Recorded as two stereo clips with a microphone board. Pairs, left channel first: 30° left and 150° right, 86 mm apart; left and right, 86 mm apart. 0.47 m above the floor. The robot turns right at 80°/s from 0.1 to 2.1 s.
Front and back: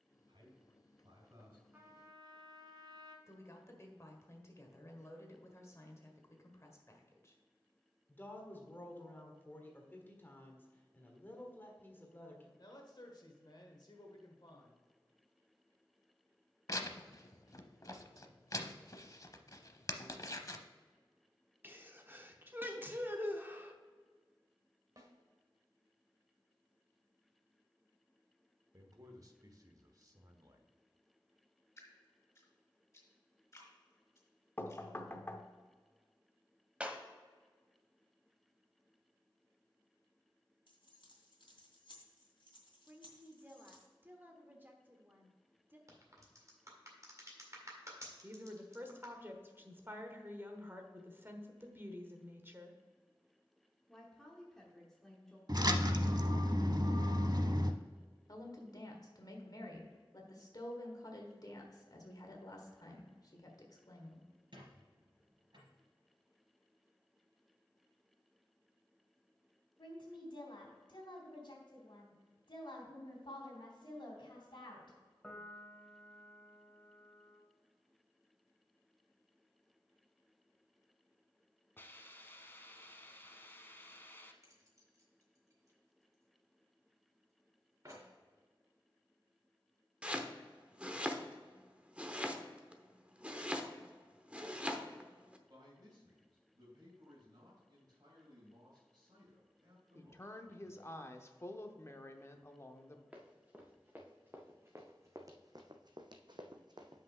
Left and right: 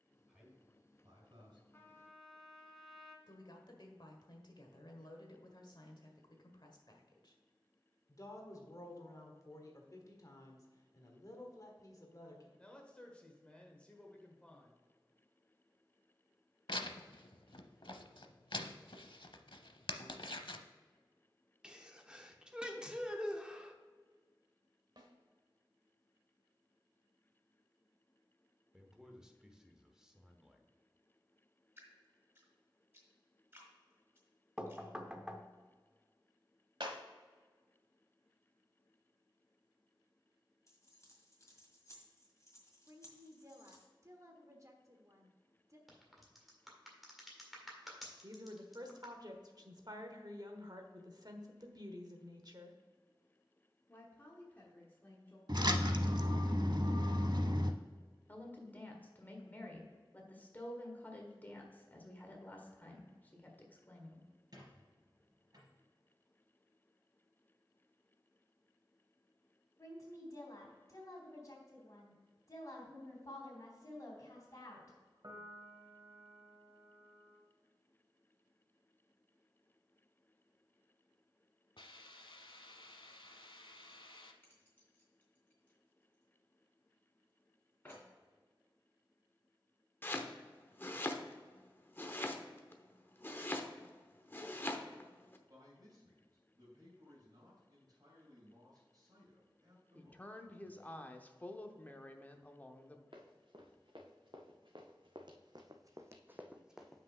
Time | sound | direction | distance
0.3 | a man speaking | straight behind | 3.5 m
1.7 | a trumpet | 145° left | 1.2 m
3.3 | a woman speaking | 80° left | 1.6 m
8.1 | a woman speaking | 85° left | 1.6 m
12.6 | a man speaking | 15° left | 1.4 m
16.7 | tearing paper | 75° left | 0.7 m
21.6 | a sneeze | 155° right | 0.8 m
25.0 | a snare drum | 110° right | 1.5 m
28.7 | a man speaking | 170° right | 1.0 m
31.8 | dripping | 30° right | 3 m
34.6 | knocking | 20° right | 0.7 m
36.8 | breaking glass | 75° right | 1.1 m
40.7 | keys jangling | 40° left | 1.9 m
42.9 | a woman speaking | 100° right | 1.3 m
45.9 | a crack | straight behind | 1.8 m
48.2 | a woman speaking | 95° right | 1.2 m
53.9 | a woman speaking | 110° left | 1.4 m
55.5 | a splash | 115° right | 0.6 m
58.3 | a woman speaking | 30° left | 1.6 m
64.5 | a squeak | 130° right | 3 m
69.8 | a woman speaking | 50° left | 2.5 m
75.2 | a piano | 50° right | 1.3 m
81.8 | a hiss | 95° left | 0.9 m
84.4 | keys jangling | 160° left | 3 m
90.0 | chopping | 140° left | 0.8 m
95.5 | a man speaking | 120° right | 3 m
100.0 | a woman speaking | 40° left | 0.8 m
103.1 | running footsteps | 75° right | 2.5 m